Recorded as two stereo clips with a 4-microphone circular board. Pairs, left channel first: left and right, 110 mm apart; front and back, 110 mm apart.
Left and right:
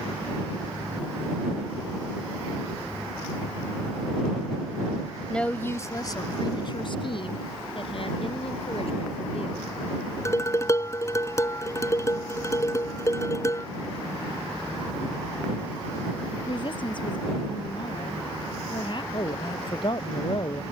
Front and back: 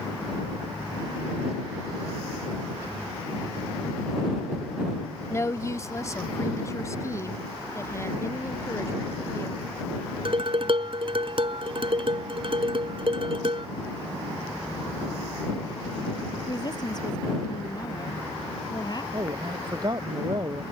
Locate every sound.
5.3 s a woman speaking: 15° left; by 9.7 s 65° left
10.2 s dishes clattering: 150° left
16.5 s a woman speaking: 50° left
19.1 s a man speaking: 130° left